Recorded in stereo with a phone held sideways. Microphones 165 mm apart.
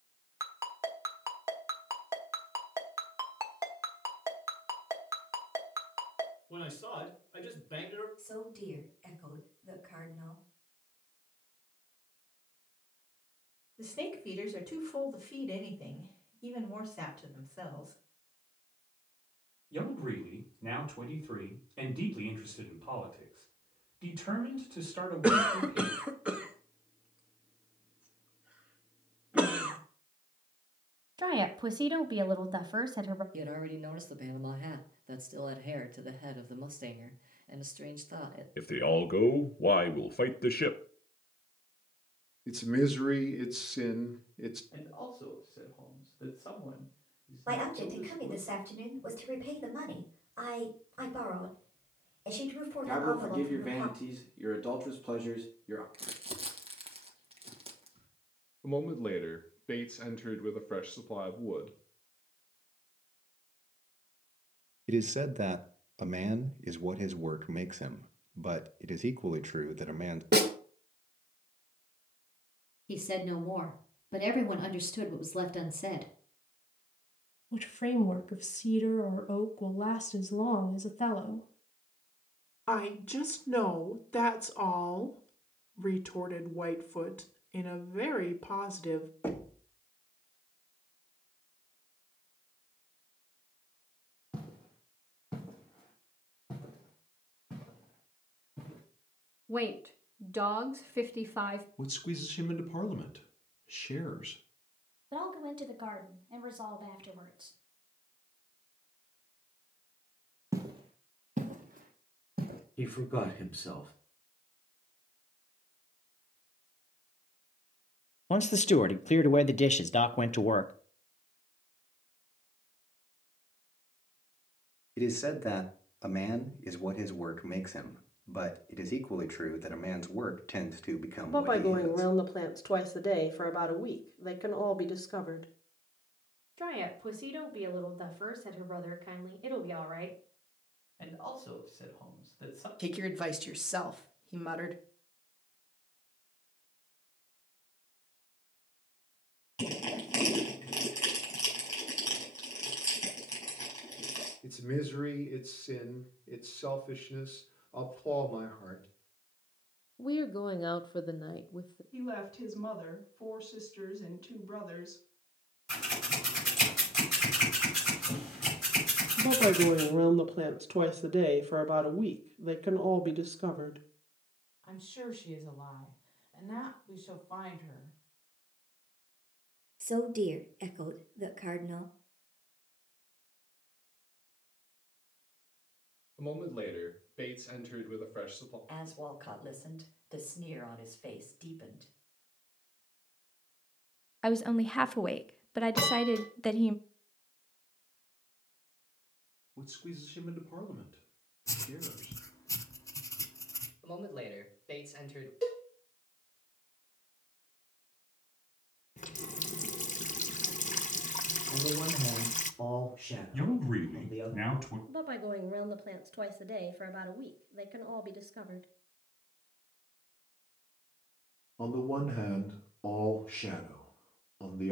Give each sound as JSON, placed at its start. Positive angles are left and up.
{"t": 0.4, "sound": "a ringtone", "side_deg": -15, "distance_m": 1.3}
{"t": 6.5, "sound": "a man speaking", "side_deg": 25, "distance_m": 4.0}
{"t": 8.2, "sound": "a woman speaking", "side_deg": 0, "distance_m": 6.5}
{"t": 13.8, "sound": "a woman speaking", "side_deg": -5, "distance_m": 4.5}
{"t": 19.7, "sound": "a man speaking", "side_deg": -10, "distance_m": 3.5}
{"t": 25.2, "sound": "a cough", "side_deg": -5, "distance_m": 1.7}
{"t": 31.2, "sound": "a woman speaking", "side_deg": -25, "distance_m": 1.0}
{"t": 33.3, "sound": "a man speaking", "side_deg": -55, "distance_m": 1.4}
{"t": 38.6, "sound": "a man speaking", "side_deg": 70, "distance_m": 0.6}
{"t": 42.5, "sound": "a man speaking", "side_deg": -5, "distance_m": 1.4}
{"t": 44.7, "sound": "a man speaking", "side_deg": 20, "distance_m": 3.0}
{"t": 47.5, "sound": "a woman speaking", "side_deg": -15, "distance_m": 4.0}
{"t": 52.9, "sound": "a man speaking", "side_deg": -5, "distance_m": 1.8}
{"t": 55.9, "sound": "crumpling", "side_deg": -35, "distance_m": 1.6}
{"t": 58.6, "sound": "a man speaking", "side_deg": 5, "distance_m": 0.9}
{"t": 64.9, "sound": "a man speaking", "side_deg": -45, "distance_m": 0.6}
{"t": 70.3, "sound": "a snare drum", "side_deg": -85, "distance_m": 1.7}
{"t": 72.9, "sound": "a woman speaking", "side_deg": 40, "distance_m": 1.8}
{"t": 77.5, "sound": "a woman speaking", "side_deg": 45, "distance_m": 1.4}
{"t": 82.7, "sound": "a woman speaking", "side_deg": 10, "distance_m": 0.9}
{"t": 89.2, "sound": "knocking", "side_deg": 10, "distance_m": 1.2}
{"t": 94.3, "sound": "footsteps", "side_deg": 5, "distance_m": 3.0}
{"t": 99.5, "sound": "a woman speaking", "side_deg": -15, "distance_m": 1.4}
{"t": 101.8, "sound": "a man speaking", "side_deg": 40, "distance_m": 1.7}
{"t": 105.1, "sound": "a woman speaking", "side_deg": -30, "distance_m": 2.5}
{"t": 110.5, "sound": "footsteps", "side_deg": -20, "distance_m": 1.4}
{"t": 112.8, "sound": "a man speaking", "side_deg": 10, "distance_m": 2.5}
{"t": 118.3, "sound": "a man speaking", "side_deg": 45, "distance_m": 0.6}
{"t": 125.0, "sound": "a man speaking", "side_deg": 15, "distance_m": 1.4}
{"t": 131.3, "sound": "a woman speaking", "side_deg": 20, "distance_m": 1.2}
{"t": 136.6, "sound": "a woman speaking", "side_deg": -30, "distance_m": 3.0}
{"t": 141.0, "sound": "a man speaking", "side_deg": 20, "distance_m": 5.0}
{"t": 142.8, "sound": "a woman speaking", "side_deg": -5, "distance_m": 1.3}
{"t": 149.6, "sound": "crushing", "side_deg": 20, "distance_m": 5.0}
{"t": 154.4, "sound": "a man speaking", "side_deg": 10, "distance_m": 2.5}
{"t": 160.0, "sound": "a woman speaking", "side_deg": 25, "distance_m": 0.6}
{"t": 161.9, "sound": "a woman speaking", "side_deg": 20, "distance_m": 5.0}
{"t": 165.7, "sound": "scissors", "side_deg": 0, "distance_m": 5.5}
{"t": 169.2, "sound": "a woman speaking", "side_deg": -45, "distance_m": 1.3}
{"t": 174.6, "sound": "a woman speaking", "side_deg": 30, "distance_m": 5.5}
{"t": 179.8, "sound": "a woman speaking", "side_deg": -55, "distance_m": 1.1}
{"t": 186.2, "sound": "a man speaking", "side_deg": 10, "distance_m": 4.0}
{"t": 188.7, "sound": "a woman speaking", "side_deg": 10, "distance_m": 4.5}
{"t": 194.2, "sound": "a woman speaking", "side_deg": 5, "distance_m": 0.5}
{"t": 195.8, "sound": "a bell", "side_deg": 20, "distance_m": 6.5}
{"t": 199.6, "sound": "a man speaking", "side_deg": -15, "distance_m": 2.5}
{"t": 201.5, "sound": "writing", "side_deg": 20, "distance_m": 0.8}
{"t": 203.8, "sound": "a man speaking", "side_deg": 5, "distance_m": 4.0}
{"t": 205.4, "sound": "a cowbell", "side_deg": 0, "distance_m": 5.5}
{"t": 209.0, "sound": "a running tap", "side_deg": 50, "distance_m": 0.6}
{"t": 211.5, "sound": "a man speaking", "side_deg": 15, "distance_m": 2.5}
{"t": 213.3, "sound": "a man speaking", "side_deg": 0, "distance_m": 7.0}
{"t": 214.9, "sound": "a woman speaking", "side_deg": -75, "distance_m": 1.2}
{"t": 221.6, "sound": "a man speaking", "side_deg": 10, "distance_m": 1.7}